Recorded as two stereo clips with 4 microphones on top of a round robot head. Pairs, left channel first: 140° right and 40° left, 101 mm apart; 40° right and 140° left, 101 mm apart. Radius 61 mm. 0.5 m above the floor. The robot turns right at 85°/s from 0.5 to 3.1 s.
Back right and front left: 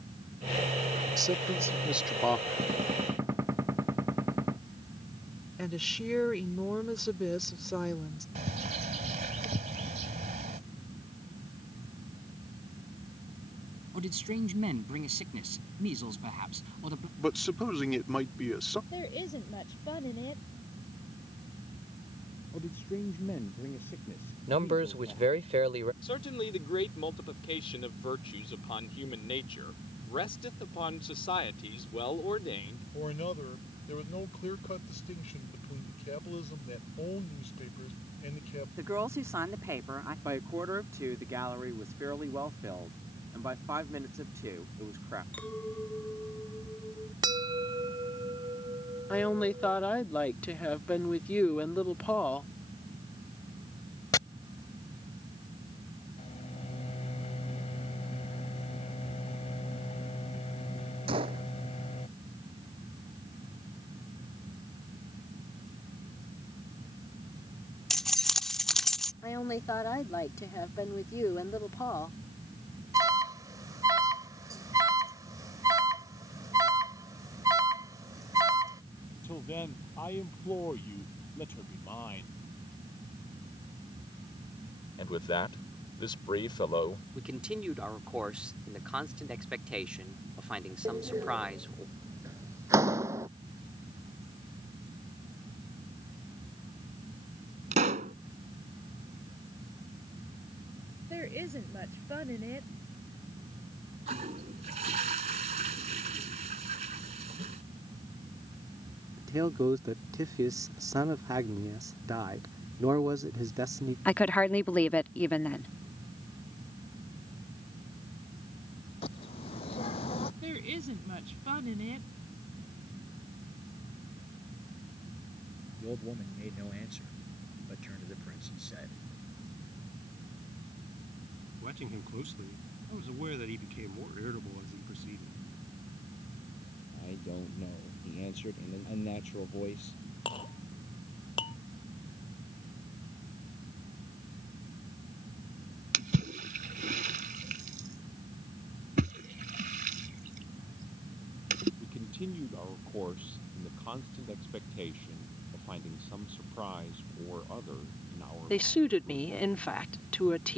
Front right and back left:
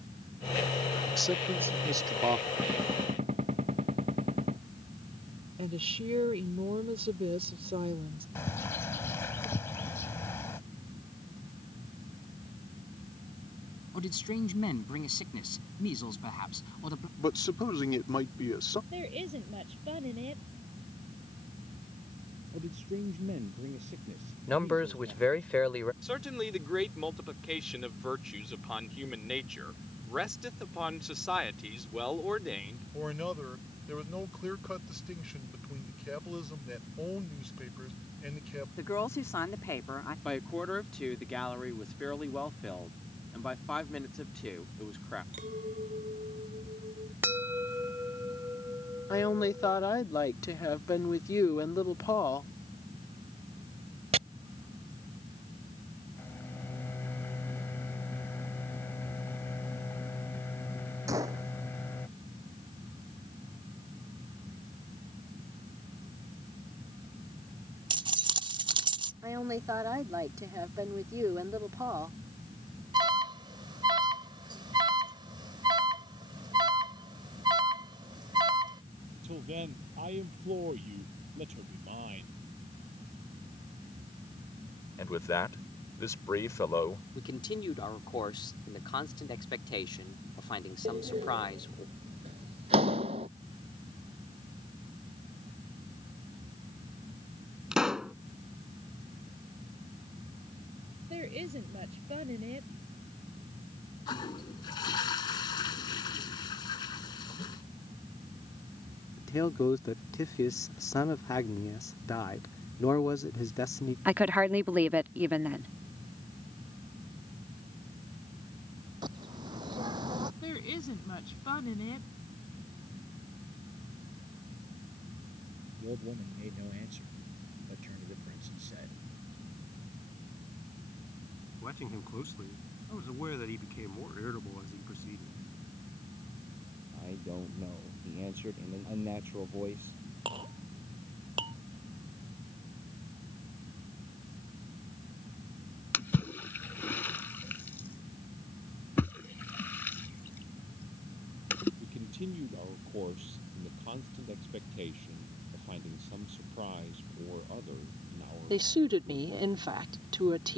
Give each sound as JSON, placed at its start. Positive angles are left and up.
{"t": 1.1, "sound": "a man speaking", "azimuth_deg": 35}
{"t": 2.6, "sound": "a gunshot", "azimuth_deg": 60}
{"t": 5.6, "sound": "a woman speaking", "azimuth_deg": 130}
{"t": 8.3, "sound": "a bird", "azimuth_deg": 30}
{"t": 13.9, "sound": "a man speaking", "azimuth_deg": 5}
{"t": 17.2, "sound": "a man speaking", "azimuth_deg": -50}
{"t": 18.9, "sound": "a woman speaking", "azimuth_deg": 165}
{"t": 22.5, "sound": "a man speaking", "azimuth_deg": 150}
{"t": 24.5, "sound": "a man speaking", "azimuth_deg": 40}
{"t": 26.0, "sound": "a man speaking", "azimuth_deg": -135}
{"t": 32.9, "sound": "a man speaking", "azimuth_deg": -135}
{"t": 38.8, "sound": "a woman speaking", "azimuth_deg": 0}
{"t": 40.2, "sound": "a woman speaking", "azimuth_deg": 40}
{"t": 45.3, "sound": "a clink", "azimuth_deg": 145}
{"t": 47.2, "sound": "a bell", "azimuth_deg": 75}
{"t": 49.1, "sound": "a woman speaking", "azimuth_deg": -75}
{"t": 54.1, "sound": "chopping", "azimuth_deg": 165}
{"t": 56.2, "sound": "a microwave", "azimuth_deg": -110}
{"t": 61.1, "sound": "a gunshot", "azimuth_deg": 80}
{"t": 67.9, "sound": "keys jangling", "azimuth_deg": 135}
{"t": 69.2, "sound": "a woman speaking", "azimuth_deg": 180}
{"t": 72.9, "sound": "an alarm", "azimuth_deg": 95}
{"t": 79.2, "sound": "a man speaking", "azimuth_deg": 150}
{"t": 85.0, "sound": "a man speaking", "azimuth_deg": -100}
{"t": 87.2, "sound": "a man speaking", "azimuth_deg": -35}
{"t": 90.8, "sound": "a door slam", "azimuth_deg": 105}
{"t": 97.7, "sound": "a pop", "azimuth_deg": 55}
{"t": 101.1, "sound": "a woman speaking", "azimuth_deg": 105}
{"t": 104.1, "sound": "a toilet flushing", "azimuth_deg": 10}
{"t": 109.2, "sound": "a man speaking", "azimuth_deg": 0}
{"t": 114.0, "sound": "a woman speaking", "azimuth_deg": 175}
{"t": 119.0, "sound": "a bird", "azimuth_deg": -170}
{"t": 120.4, "sound": "a woman speaking", "azimuth_deg": 10}
{"t": 125.8, "sound": "a man speaking", "azimuth_deg": 125}
{"t": 131.6, "sound": "a man speaking", "azimuth_deg": 25}
{"t": 136.9, "sound": "a man speaking", "azimuth_deg": -150}
{"t": 140.2, "sound": "a clink", "azimuth_deg": 180}
{"t": 145.9, "sound": "a splash", "azimuth_deg": 35}
{"t": 151.8, "sound": "a man speaking", "azimuth_deg": 115}
{"t": 158.5, "sound": "a woman speaking", "azimuth_deg": 145}